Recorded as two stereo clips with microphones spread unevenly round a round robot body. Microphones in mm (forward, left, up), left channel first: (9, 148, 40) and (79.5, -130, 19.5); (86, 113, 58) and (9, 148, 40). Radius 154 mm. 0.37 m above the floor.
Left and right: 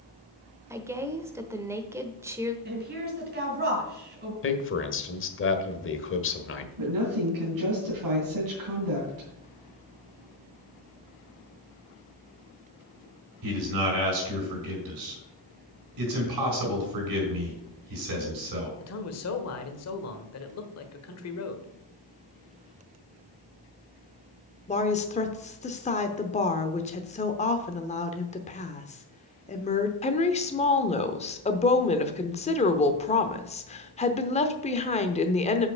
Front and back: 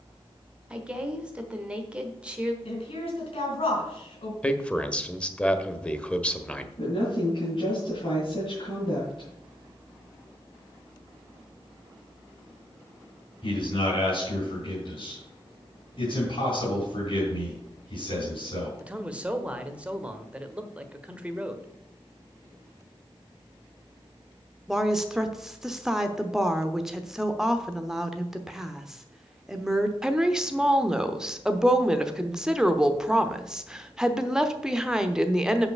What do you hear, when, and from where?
0.7 s a woman speaking: 150° right, 0.9 m
2.6 s a woman speaking: 20° right, 4.5 m
4.4 s a man speaking: 60° left, 1.4 m
6.8 s a woman speaking: 75° right, 3 m
13.4 s a man speaking: 80° right, 4.5 m
18.8 s a man speaking: 95° left, 1.5 m
24.7 s a woman speaking: 125° left, 0.9 m
30.0 s a woman speaking: 135° left, 0.9 m